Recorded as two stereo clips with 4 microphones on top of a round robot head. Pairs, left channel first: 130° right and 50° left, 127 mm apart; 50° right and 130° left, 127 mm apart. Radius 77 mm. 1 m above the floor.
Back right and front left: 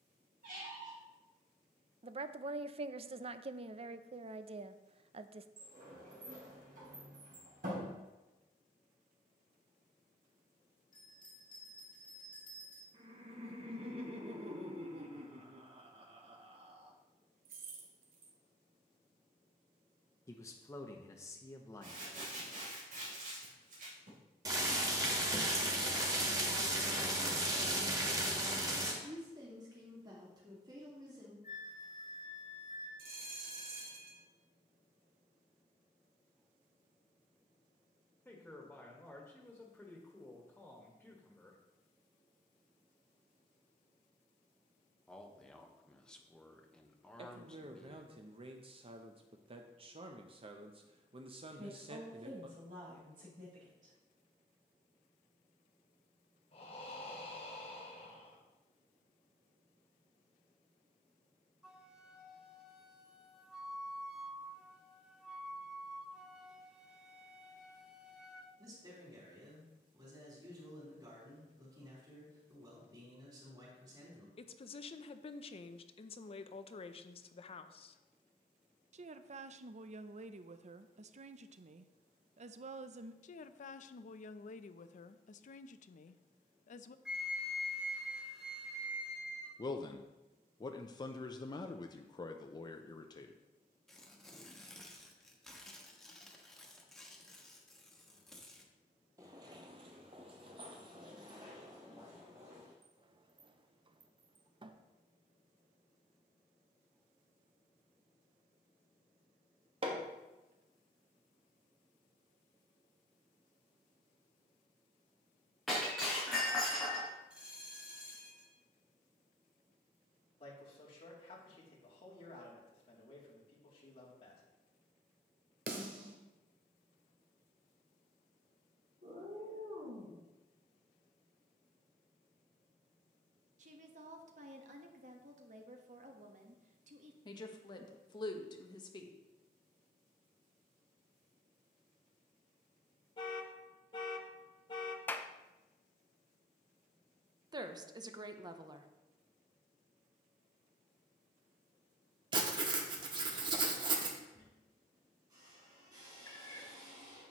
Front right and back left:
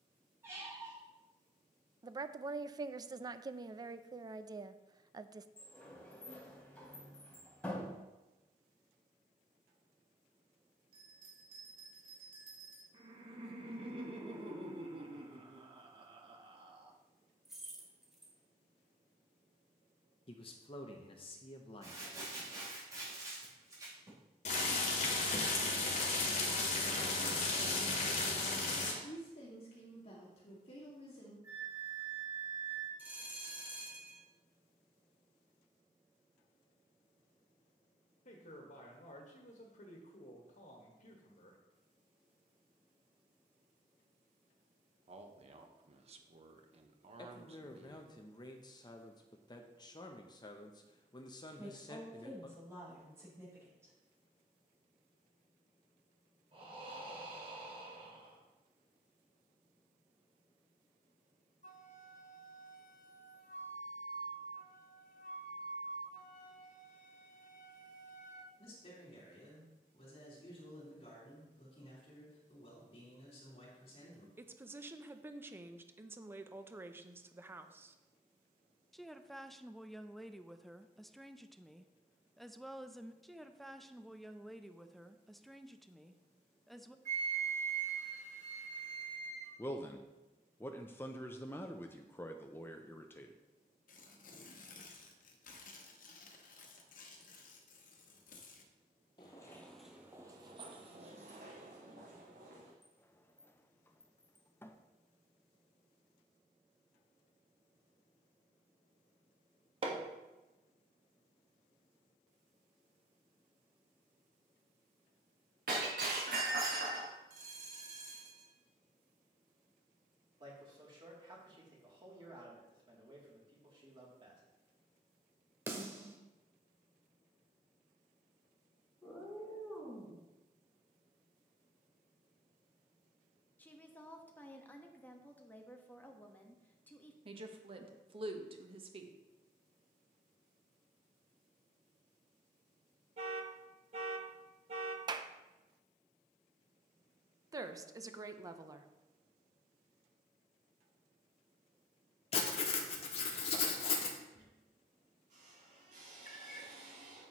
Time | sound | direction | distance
0.4 | a squeak | 65° left | 3.5 m
2.0 | a woman speaking | 80° left | 0.5 m
5.6 | a sliding door | 35° left | 3 m
10.9 | a bell | 175° left | 2.5 m
12.9 | laughter | 85° left | 1.7 m
17.4 | keys jangling | 45° left | 1.5 m
20.3 | a man speaking | 75° right | 0.9 m
21.8 | crumpling | 70° left | 3.5 m
24.4 | boiling | 15° right | 1.9 m
29.0 | a woman speaking | 10° right | 2 m
31.4 | a flute | 170° right | 4 m
33.0 | a bell | 55° left | 2 m
38.2 | a man speaking | 55° right | 1.5 m
45.1 | a man speaking | 145° left | 1.2 m
47.2 | a man speaking | 5° left | 0.7 m
51.5 | a woman speaking | 65° left | 4 m
56.5 | breathing | 175° right | 2 m
61.6 | a flute | 35° right | 1.0 m
68.6 | a man speaking | 10° right | 4 m
74.4 | a woman speaking | 160° right | 0.7 m
78.9 | a woman speaking | 40° left | 0.5 m
83.2 | a woman speaking | 135° right | 0.5 m
87.0 | a flute | 130° left | 2.5 m
89.6 | a man speaking | 110° right | 0.6 m
93.9 | tearing paper | 45° right | 1.2 m
99.2 | footsteps | 10° right | 1.2 m
102.8 | a sliding door | 20° left | 0.6 m
109.8 | hammering | 90° left | 1.6 m
115.7 | breaking glass | 140° left | 4 m
117.3 | a bell | 125° left | 2.5 m
120.4 | a man speaking | 175° right | 3 m
125.7 | a snare drum | 65° left | 1.3 m
129.0 | a cat meowing | 30° left | 4 m
133.6 | a woman speaking | 30° left | 1.3 m
137.2 | a woman speaking | 175° left | 1.1 m
143.2 | an alarm | 170° left | 1.0 m
145.1 | a clap | 160° left | 0.6 m
147.5 | a woman speaking | 85° left | 0.8 m
152.3 | writing | 5° right | 1.2 m
154.3 | a squeak | 110° left | 4.5 m
156.2 | a cat meowing | 75° right | 0.9 m